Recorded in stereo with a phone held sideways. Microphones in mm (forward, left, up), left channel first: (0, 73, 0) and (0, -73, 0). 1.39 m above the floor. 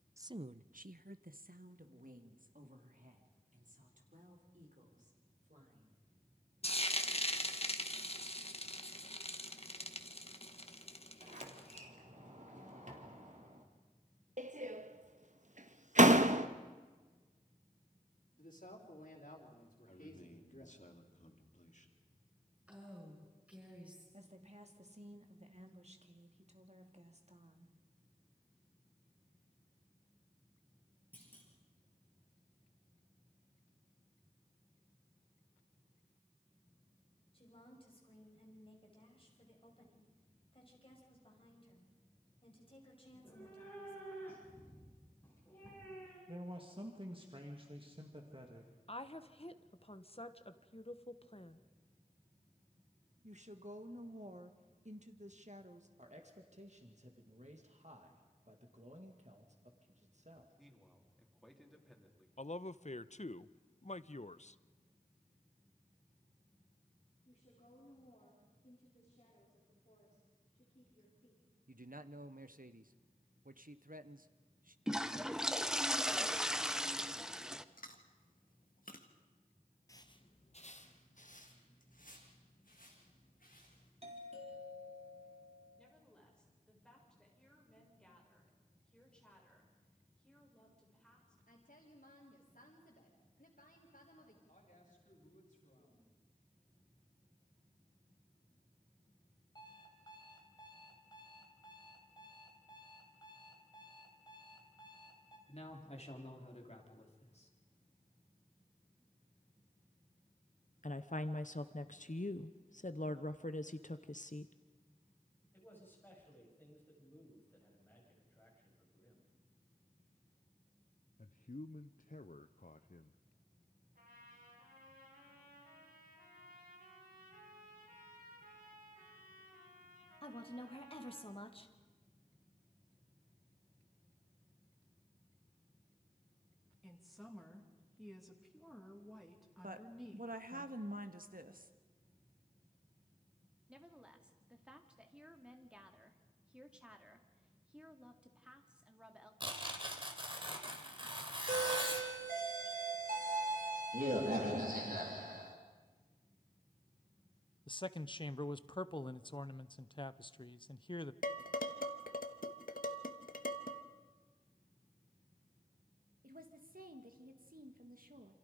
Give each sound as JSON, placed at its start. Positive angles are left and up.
{"t": 0.2, "sound": "a woman speaking", "side_deg": -20, "distance_m": 0.6}
{"t": 6.6, "sound": "frying", "side_deg": 45, "distance_m": 1.4}
{"t": 11.2, "sound": "a sliding door", "side_deg": -60, "distance_m": 2.5}
{"t": 14.4, "sound": "a door slam", "side_deg": -60, "distance_m": 0.9}
{"t": 18.4, "sound": "a man speaking", "side_deg": 70, "distance_m": 3.5}
{"t": 19.9, "sound": "a man speaking", "side_deg": 55, "distance_m": 2.5}
{"t": 22.7, "sound": "a woman speaking", "side_deg": -15, "distance_m": 6.0}
{"t": 24.1, "sound": "a woman speaking", "side_deg": -50, "distance_m": 2.0}
{"t": 31.1, "sound": "a clunk", "side_deg": 15, "distance_m": 5.5}
{"t": 37.3, "sound": "a woman speaking", "side_deg": 40, "distance_m": 6.0}
{"t": 43.1, "sound": "a cat meowing", "side_deg": 15, "distance_m": 8.0}
{"t": 46.3, "sound": "a man speaking", "side_deg": -35, "distance_m": 1.9}
{"t": 48.9, "sound": "a woman speaking", "side_deg": 45, "distance_m": 1.1}
{"t": 53.2, "sound": "a woman speaking", "side_deg": -55, "distance_m": 1.7}
{"t": 56.0, "sound": "a man speaking", "side_deg": -55, "distance_m": 2.0}
{"t": 60.6, "sound": "a man speaking", "side_deg": 0, "distance_m": 3.0}
{"t": 62.4, "sound": "a man speaking", "side_deg": 55, "distance_m": 0.6}
{"t": 67.2, "sound": "a woman speaking", "side_deg": 50, "distance_m": 4.5}
{"t": 71.7, "sound": "a man speaking", "side_deg": -70, "distance_m": 1.0}
{"t": 74.9, "sound": "a toilet flushing", "side_deg": -5, "distance_m": 0.8}
{"t": 77.8, "sound": "chewing", "side_deg": 75, "distance_m": 1.6}
{"t": 79.9, "sound": "footsteps", "side_deg": 20, "distance_m": 1.4}
{"t": 84.0, "sound": "a doorbell", "side_deg": -45, "distance_m": 4.5}
{"t": 85.8, "sound": "a woman speaking", "side_deg": 5, "distance_m": 6.5}
{"t": 91.5, "sound": "a woman speaking", "side_deg": 85, "distance_m": 3.5}
{"t": 94.5, "sound": "a woman speaking", "side_deg": 60, "distance_m": 9.0}
{"t": 99.5, "sound": "an alarm clock", "side_deg": 30, "distance_m": 3.5}
{"t": 105.5, "sound": "a man speaking", "side_deg": 50, "distance_m": 3.0}
{"t": 110.8, "sound": "a woman speaking", "side_deg": 60, "distance_m": 0.8}
{"t": 115.5, "sound": "a man speaking", "side_deg": 15, "distance_m": 7.5}
{"t": 121.2, "sound": "a man speaking", "side_deg": 65, "distance_m": 0.6}
{"t": 124.0, "sound": "a trumpet", "side_deg": -80, "distance_m": 7.0}
{"t": 130.2, "sound": "a woman speaking", "side_deg": 40, "distance_m": 1.9}
{"t": 136.8, "sound": "a woman speaking", "side_deg": 0, "distance_m": 2.5}
{"t": 139.6, "sound": "a woman speaking", "side_deg": -80, "distance_m": 1.5}
{"t": 143.7, "sound": "a woman speaking", "side_deg": -5, "distance_m": 2.5}
{"t": 149.4, "sound": "tearing paper", "side_deg": -35, "distance_m": 2.5}
{"t": 151.5, "sound": "a doorbell", "side_deg": -75, "distance_m": 3.0}
{"t": 157.7, "sound": "a man speaking", "side_deg": 35, "distance_m": 0.6}
{"t": 161.2, "sound": "dishes clattering", "side_deg": 75, "distance_m": 1.1}
{"t": 166.2, "sound": "a woman speaking", "side_deg": -80, "distance_m": 1.3}